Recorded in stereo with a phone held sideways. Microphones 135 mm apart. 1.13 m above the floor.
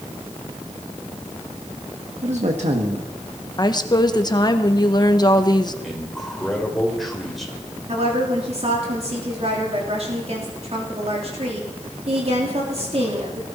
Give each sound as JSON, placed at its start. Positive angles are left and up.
{"t": 2.2, "sound": "a man speaking", "side_deg": -60, "distance_m": 1.7}
{"t": 3.6, "sound": "a woman speaking", "side_deg": 30, "distance_m": 1.1}
{"t": 5.8, "sound": "a man speaking", "side_deg": 0, "distance_m": 4.0}
{"t": 7.9, "sound": "a woman speaking", "side_deg": -50, "distance_m": 2.5}